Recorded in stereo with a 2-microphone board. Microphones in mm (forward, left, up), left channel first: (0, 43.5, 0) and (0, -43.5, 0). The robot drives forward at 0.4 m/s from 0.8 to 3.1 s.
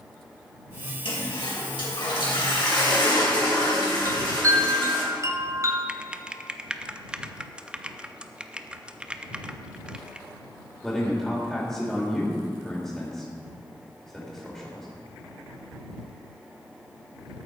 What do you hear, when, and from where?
1.1 s a toilet flushing: 70° left (ahead or behind), 3 m; by 5.0 s 60° left (ahead or behind), 3 m
4.0 s a chime: 40° right (ahead or behind), 1.3 m
5.9 s typing on a keyboard: 10° right (ahead or behind), 0.5 m
10.8 s a man speaking: 5° left (ahead or behind), 2 m